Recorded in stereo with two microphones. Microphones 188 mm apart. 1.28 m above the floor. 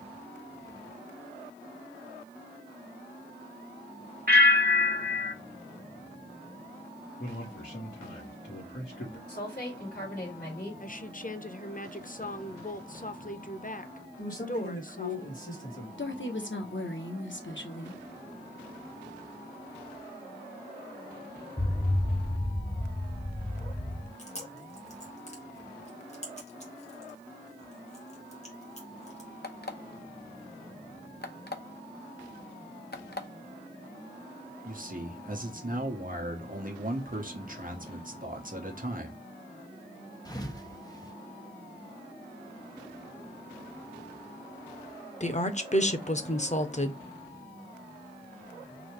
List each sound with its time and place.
4.3 s a bell: 50° right (ahead or behind), 0.9 m
7.2 s a man speaking: 60° left (ahead or behind), 1.9 m
9.3 s a woman speaking: 60° left (ahead or behind), 2.5 m
10.8 s a woman speaking: 45° left (ahead or behind), 0.6 m
14.2 s a man speaking: 45° left (ahead or behind), 2.5 m
16.0 s a woman speaking: 85° left, 1.0 m
21.6 s an explosion: 30° left (ahead or behind), 0.9 m
24.2 s chewing: 35° left (ahead or behind), 1.4 m
29.4 s an alarm clock: 60° left (ahead or behind), 0.7 m
34.6 s a man speaking: 45° right (ahead or behind), 1.0 m
40.2 s a thud: 20° left (ahead or behind), 0.7 m
45.2 s a woman speaking: 40° left (ahead or behind), 0.7 m